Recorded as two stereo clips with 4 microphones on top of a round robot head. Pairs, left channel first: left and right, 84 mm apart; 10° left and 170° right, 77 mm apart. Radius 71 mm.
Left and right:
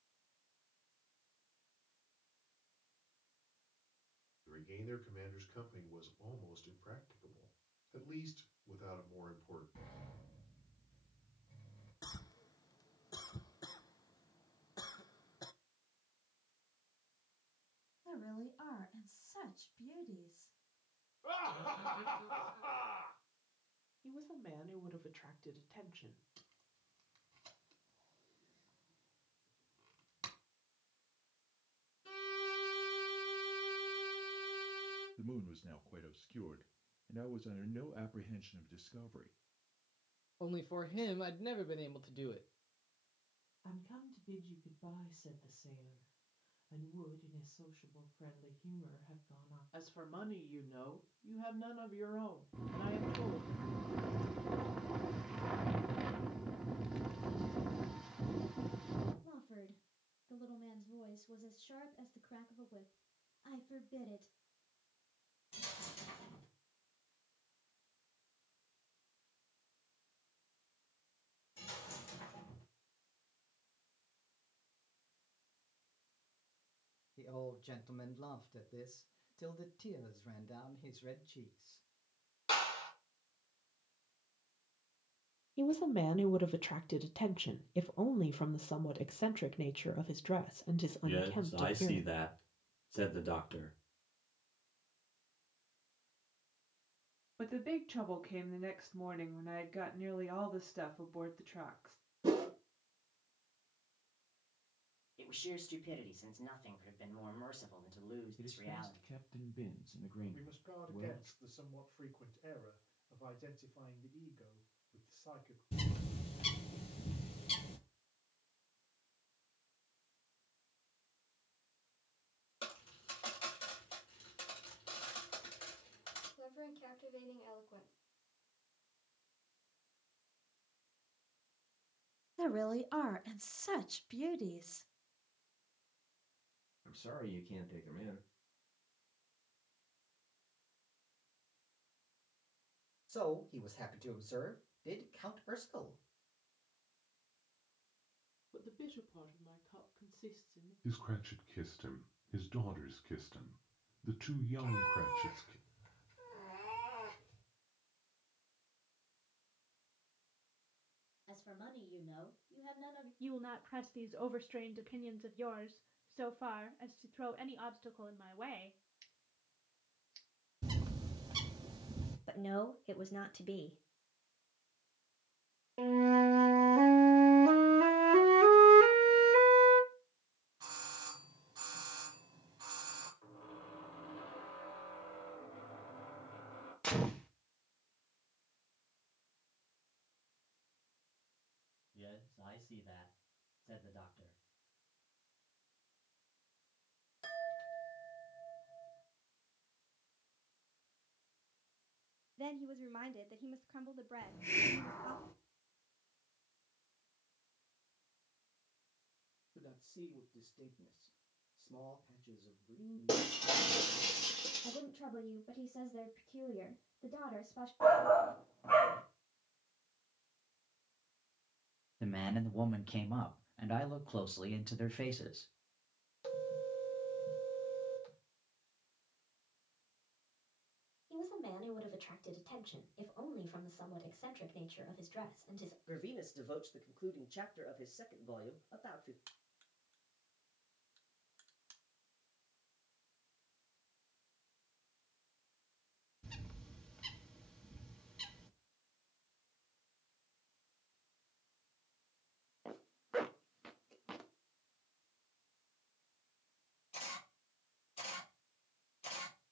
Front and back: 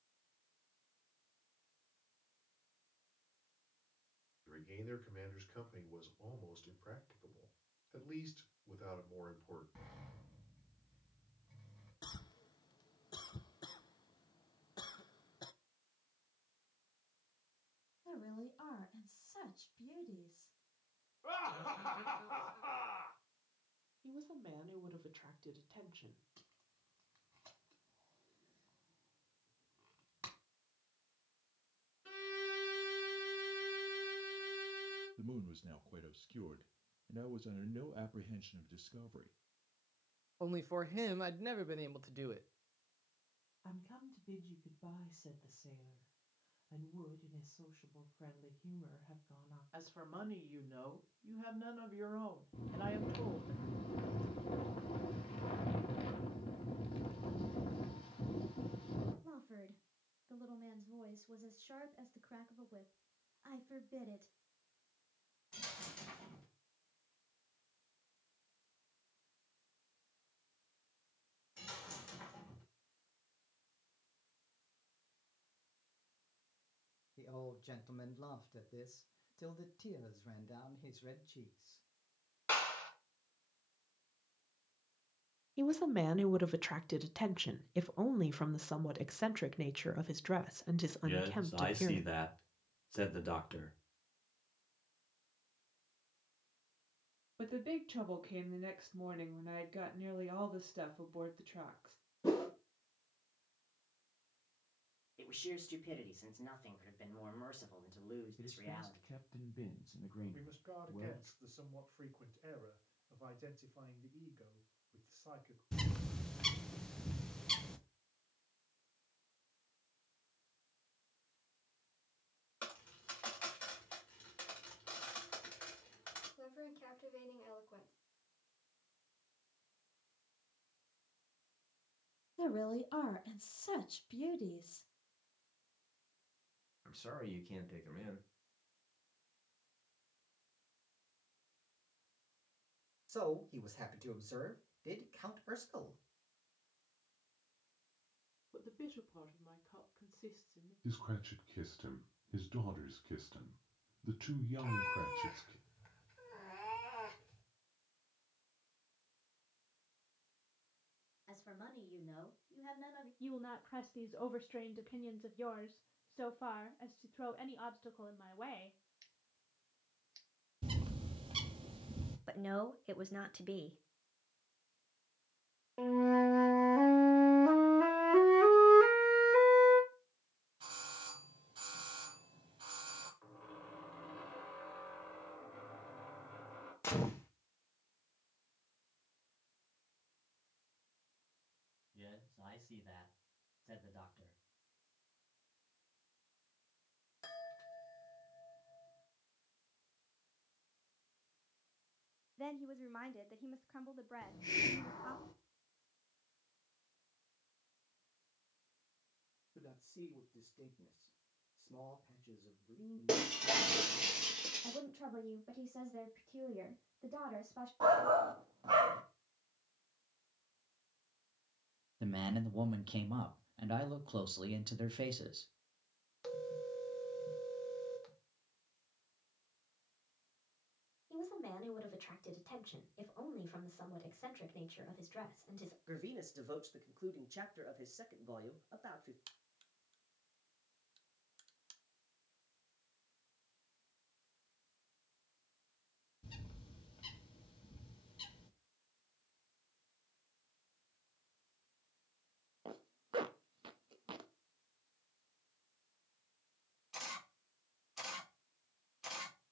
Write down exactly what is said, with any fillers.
To regain their commander's company was almost impracticable, at least without a more important. There really are, and such beauties. He was a man who would have attracted attention. The moon was now quite obscured, and I was under no apprehension of discovery. Only for him, I'd never been able to do it. "I'm come to bid you goodbye," said the sailor, and would, in his sociable, friendly humor, have gone on. "As for money, you know, you have none of your own, and I am told..." "Lawford," the little man's voice was as sharp as the crack of a whip, "I forbid it." The old gentleman laughed at this, till the tears ran down his red cheeks. He was a man who would have attracted attention, if only from the somewhat eccentric nature of his dress and his unkempt appearance. "Yes, I see that," said the doctor. But the big trouble came the next morning when I had got nearly all the stuff aboard the trucks. It was sheer stupidity, since nothing could have been more merciful than to lose this reality. It is kept in bins in the green. We must guard well, against the somewhat frequent error of identifying the ego with the psychical. Clever and captivating eloquence. There really are, and such beauties. I'm sorry you can't take them in. So, he was happy to observe, did Count Erskine. But the bitter part of my cup consists in... His Cratchit kissed him, his daughters kissed him, the two young Cratchits kissed him. As for money, you know, you have none of it. You will not press these overstrained opinions of yours so far as to throw any obstacle in my way. But no, it was not to be. "Yes, I see that," said the doctor. Then he was reminded that he must crumble the bread. Could not see with distinctness. Small patches of green. I wouldn't trouble you, but he says they're peculiar. The daughter special. The man and the woman came up, and I looked closely into their faces. He was a man who would have attracted attention, if only from the somewhat eccentric nature of his dress and his... Gervinus devotes the concluding chapter of his second volume about fifty...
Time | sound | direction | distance
4.5 | a man speaking | 85° left | 5 m
9.8 | a sliding door | 105° left | 3.5 m
12.0 | a cough | 45° left | 0.5 m
18.1 | a woman speaking | 45° left | 2.5 m
21.2 | laughter | 60° left | 2.5 m
24.0 | a woman speaking | 175° left | 1.4 m
26.4 | tape being pulled | 110° right | 1.4 m
32.0 | a violin | 80° left | 5.5 m
35.2 | a man speaking | 175° right | 0.5 m
40.4 | a man speaking | 140° left | 0.6 m
43.6 | a woman speaking | 70° left | 1.6 m
49.7 | a woman speaking | 130° left | 2.5 m
52.5 | snoring | 5° right | 1.1 m
59.2 | a woman speaking | 130° left | 2.0 m
65.5 | a dropped coin | 90° left | 4 m
71.6 | a dropped coin | 90° left | 5.5 m
77.2 | a man speaking | 55° left | 1.1 m
82.5 | a clap | 75° left | 5 m
85.6 | a woman speaking | 105° left | 0.6 m
91.0 | a man speaking | 85° left | 2.5 m
97.4 | a woman speaking | 175° right | 1.9 m
102.2 | a whoosh | 55° right | 1.1 m
105.2 | a man speaking | 75° left | 3.5 m
108.4 | a man speaking | 60° left | 1.0 m
110.3 | a man speaking | 140° left | 2.5 m
115.7 | a bird | 90° left | 0.9 m
122.6 | a dropped coin | 80° left | 3 m
126.4 | a woman speaking | 65° left | 4 m
132.4 | a woman speaking | 5° left | 1.0 m
136.8 | a man speaking | 100° left | 1.9 m
143.1 | a man speaking | 140° left | 2.5 m
148.5 | a woman speaking | 65° left | 5 m
150.8 | a man speaking | straight behind | 1.1 m
154.6 | a cat meowing | 85° left | 3 m
161.3 | a woman speaking | 60° left | 4.5 m
163.2 | a woman speaking | 45° right | 0.6 m
169.0 | scissors | 135° right | 0.5 m
170.6 | a bird | 145° right | 0.6 m
172.3 | a woman speaking | 120° left | 0.9 m
175.8 | a flute | 85° right | 0.5 m
180.6 | a doorbell | 140° right | 1.0 m
183.2 | a squeak | 90° left | 2.5 m
186.8 | a gunshot | 25° left | 0.7 m
191.9 | a man speaking | 120° left | 3.5 m
197.2 | a chime | 60° left | 2 m
202.4 | a woman speaking | 80° right | 0.5 m
204.2 | a hiss | 35° left | 0.7 m
209.6 | a man speaking | 60° left | 4 m
213.1 | breaking glass | 120° left | 2 m
214.6 | a woman speaking | 125° left | 2 m
217.8 | a shout | 160° left | 1.2 m
222.0 | a man speaking | 175° left | 1.1 m
226.2 | a phone ringing | 100° left | 2.5 m
231.1 | a woman speaking | 70° left | 4 m
235.9 | a man speaking | 145° left | 1.8 m
239.3 | a crack | 160° right | 0.6 m
246.2 | a bird | 15° left | 1.1 m
252.7 | a zipper | straight behind | 0.6 m
256.9 | a camera shutter | 105° left | 3.5 m